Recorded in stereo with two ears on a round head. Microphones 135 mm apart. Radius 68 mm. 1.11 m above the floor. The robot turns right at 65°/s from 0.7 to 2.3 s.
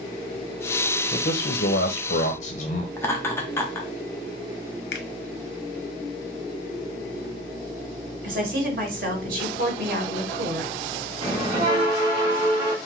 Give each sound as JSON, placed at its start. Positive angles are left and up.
{"t": 1.1, "sound": "a man speaking", "azimuth_deg": 40, "distance_m": 0.6}
{"t": 3.0, "sound": "laughter", "side_deg": 15, "distance_m": 0.7}
{"t": 4.9, "sound": "a finger snap", "side_deg": 80, "distance_m": 0.9}
{"t": 8.2, "sound": "a woman speaking", "side_deg": -70, "distance_m": 1.7}
{"t": 11.2, "sound": "a bell", "side_deg": -45, "distance_m": 2.0}